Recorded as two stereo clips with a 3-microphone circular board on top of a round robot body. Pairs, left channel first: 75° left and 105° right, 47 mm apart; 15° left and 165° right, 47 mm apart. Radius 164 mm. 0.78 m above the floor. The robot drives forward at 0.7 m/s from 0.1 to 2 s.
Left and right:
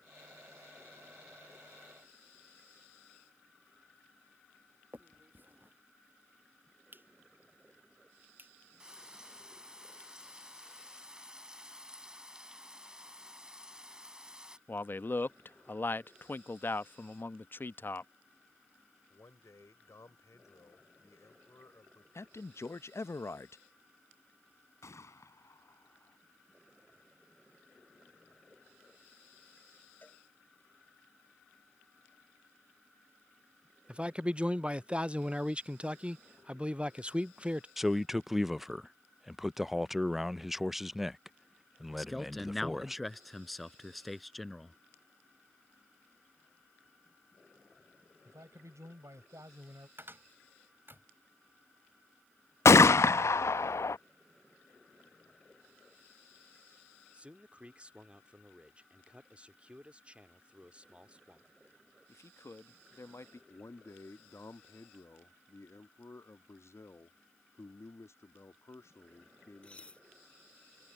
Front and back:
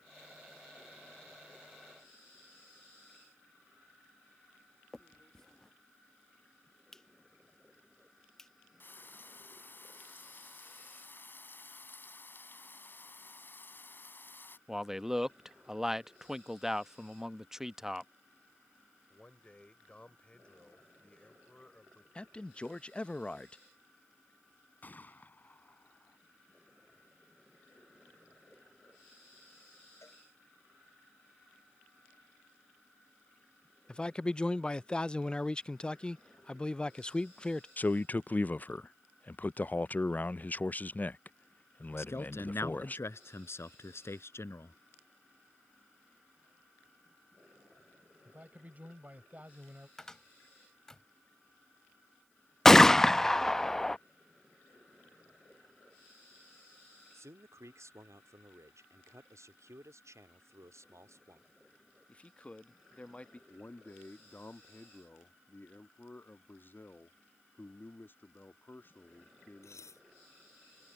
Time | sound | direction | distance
4.9 | a finger snap | 65° right | ?
8.8 | frying | 30° right | ?
14.7 | a man speaking | 115° left | ?
19.1 | a man speaking | 80° left | ?
22.1 | a man speaking | 80° left | ?
24.8 | a gunshot | 70° left | ?
30.0 | a cowbell | 25° left | ?
33.9 | a man speaking | 45° right | ?
37.8 | a man speaking | 20° right | ?
42.0 | a man speaking | 15° right | ?
48.2 | a man speaking | 105° right | ?
50.0 | a cupboard door | 65° right | ?
52.6 | a gunshot | 95° left | ?
57.1 | a man speaking | 170° right | ?
62.1 | a man speaking | 75° left | ?
63.5 | a man speaking | 60° left | ?
69.6 | dishes clattering | 10° left | ?